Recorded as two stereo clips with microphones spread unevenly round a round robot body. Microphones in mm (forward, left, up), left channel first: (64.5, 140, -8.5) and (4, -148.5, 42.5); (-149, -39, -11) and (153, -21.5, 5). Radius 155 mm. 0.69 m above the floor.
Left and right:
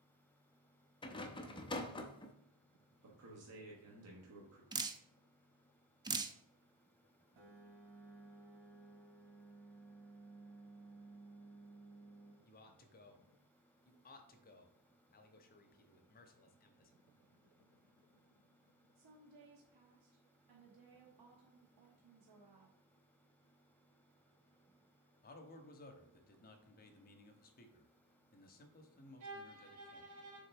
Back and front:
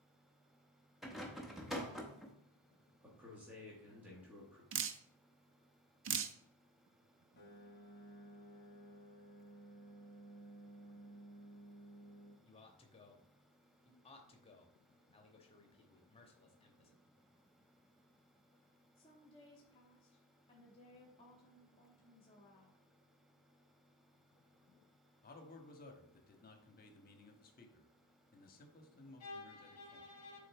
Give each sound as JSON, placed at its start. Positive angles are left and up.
{"t": 1.0, "sound": "a rattle", "azimuth_deg": 100, "distance_m": 0.6}
{"t": 3.0, "sound": "a man speaking", "azimuth_deg": -80, "distance_m": 1.4}
{"t": 4.7, "sound": "dripping", "azimuth_deg": -20, "distance_m": 0.5}
{"t": 7.4, "sound": "a piano", "azimuth_deg": -120, "distance_m": 1.4}
{"t": 12.4, "sound": "a man speaking", "azimuth_deg": 120, "distance_m": 0.8}
{"t": 18.9, "sound": "a woman speaking", "azimuth_deg": -110, "distance_m": 1.1}
{"t": 25.2, "sound": "a man speaking", "azimuth_deg": 125, "distance_m": 0.8}
{"t": 29.2, "sound": "a violin", "azimuth_deg": -140, "distance_m": 2.5}